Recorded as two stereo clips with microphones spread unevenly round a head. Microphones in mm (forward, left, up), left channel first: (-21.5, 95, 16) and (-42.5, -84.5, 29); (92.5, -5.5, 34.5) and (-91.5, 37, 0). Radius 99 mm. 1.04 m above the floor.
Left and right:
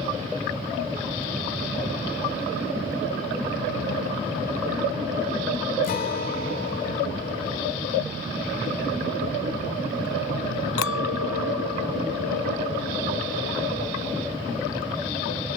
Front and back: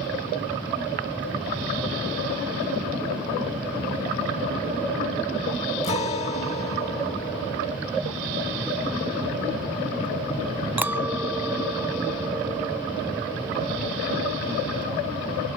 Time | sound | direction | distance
5.8 | a guitar | 35° left | ?
10.8 | a clink | 85° left | ?